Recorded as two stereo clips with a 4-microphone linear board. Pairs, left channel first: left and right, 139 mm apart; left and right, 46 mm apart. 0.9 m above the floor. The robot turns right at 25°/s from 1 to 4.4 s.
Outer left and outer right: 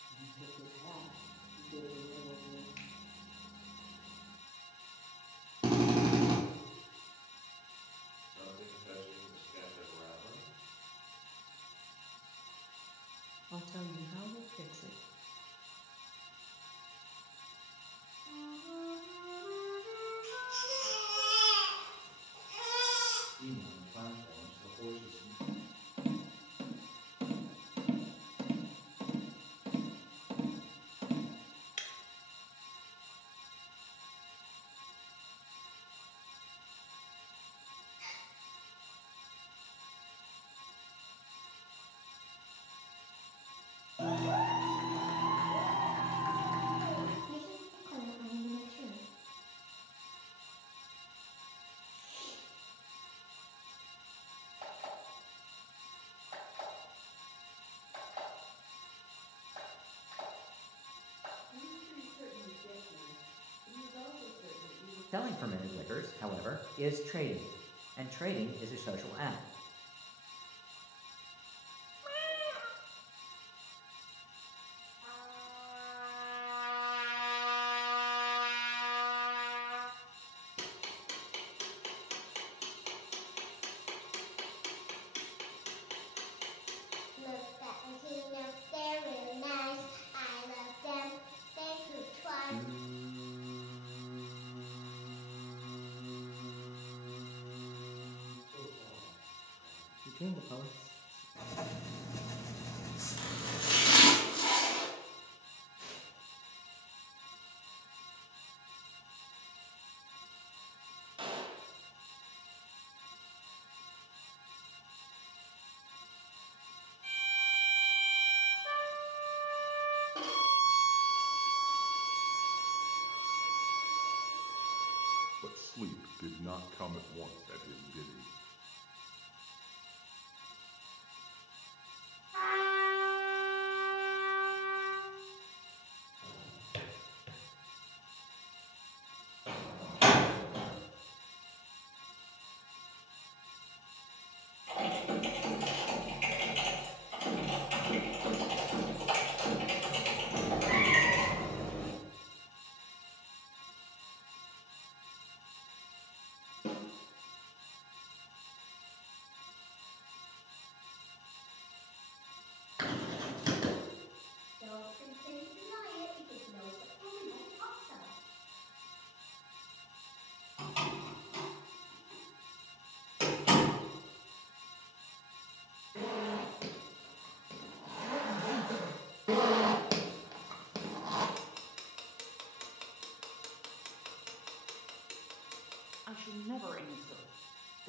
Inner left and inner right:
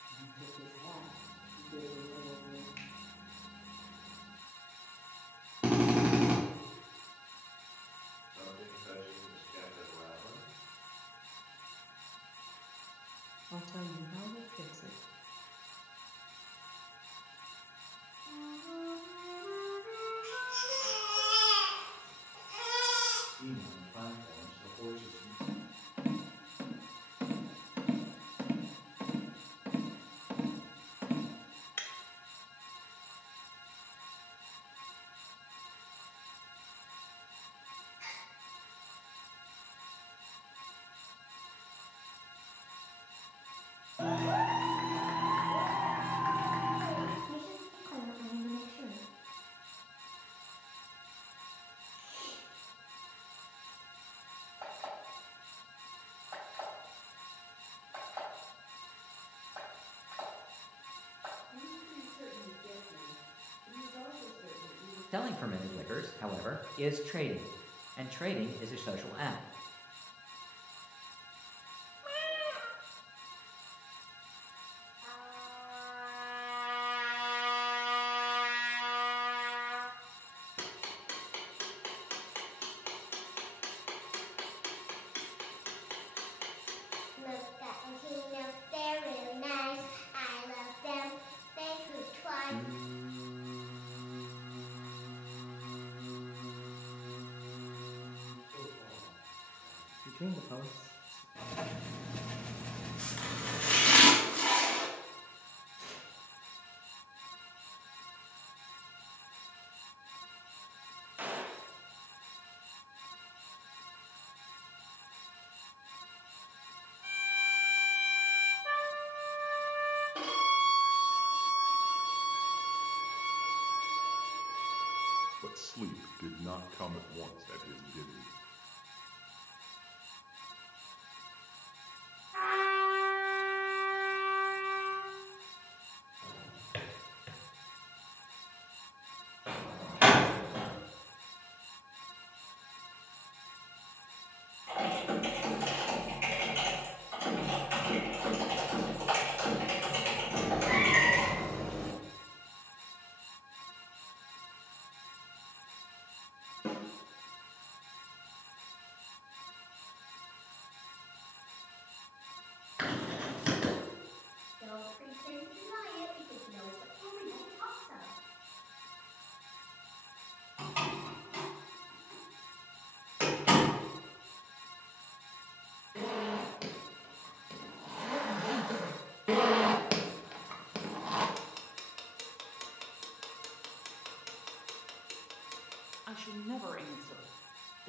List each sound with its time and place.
0.1 s a woman speaking: 15° left, 1.1 m; by 2.7 s 55° left, 1.1 m
2.8 s a finger snap: 65° left (ahead or behind), 1.2 m; by 2.9 s 70° left (ahead or behind), 1.2 m
5.6 s a drill: 40° right (ahead or behind), 1.5 m
8.3 s a man speaking: 75° right (ahead or behind), 2.5 m
13.5 s a woman speaking: centre (ahead or behind), 0.7 m
18.3 s a flute: 15° right (ahead or behind), 1.0 m
20.2 s a baby crying: 60° right (ahead or behind), 3 m
23.4 s a man speaking: 70° right (ahead or behind), 3 m
25.4 s a rattle: 45° right (ahead or behind), 0.6 m
31.8 s breaking glass: 65° left (ahead or behind), 0.8 m
38.0 s a gasp: 75° right (ahead or behind), 3.5 m
44.0 s a clap: 45° right (ahead or behind), 1.3 m
47.3 s a woman speaking: 55° right (ahead or behind), 0.9 m
52.0 s tape being pulled: 80° right, 1.8 m
54.6 s an alarm clock: 75° right (ahead or behind), 3.5 m
61.5 s a woman speaking: 15° left (ahead or behind), 1.9 m
65.1 s a man speaking: 20° right (ahead or behind), 0.7 m
72.0 s a cat meowing: 15° left (ahead or behind), 0.7 m
75.0 s a trumpet: 40° right (ahead or behind), 2.5 m
80.6 s ticking: 55° left (ahead or behind), 1.2 m
87.2 s singing: 30° left (ahead or behind), 1.2 m
92.5 s singing: 20° right (ahead or behind), 0.7 m
98.5 s a man speaking: 40° right (ahead or behind), 3 m
100.0 s a man speaking: 15° left (ahead or behind), 0.6 m
101.3 s writing: 25° left (ahead or behind), 0.5 m
103.2 s chopping: 35° left (ahead or behind), 1.4 m
105.8 s tearing paper: 10° right (ahead or behind), 2.5 m
111.2 s a gunshot: 40° right (ahead or behind), 0.6 m
117.0 s a violin: 65° right (ahead or behind), 2.5 m
118.7 s a trumpet: 40° right (ahead or behind), 2.5 m
120.2 s a violin: 30° right (ahead or behind), 2 m
125.4 s a man speaking: 15° right (ahead or behind), 0.5 m
132.3 s a trumpet: 30° right (ahead or behind), 3.5 m
136.2 s a drawer: 50° left (ahead or behind), 1.2 m
139.5 s a door slam: 50° right (ahead or behind), 1.5 m
144.7 s typing on a keyboard: 75° right (ahead or behind), 2.5 m
150.3 s a cat meowing: 10° left (ahead or behind), 1.2 m
156.7 s a snare drum: 65° left (ahead or behind), 1.0 m
162.8 s writing: 30° right (ahead or behind), 3 m
164.6 s a woman speaking: 30° right (ahead or behind), 3.5 m
170.6 s a door slam: 45° right (ahead or behind), 3 m
175.9 s a zipper: 20° right (ahead or behind), 1.8 m
179.3 s a zipper: 30° right (ahead or behind), 0.8 m
181.4 s ticking: 5° right (ahead or behind), 0.9 m
186.1 s a woman speaking: 15° right (ahead or behind), 1.0 m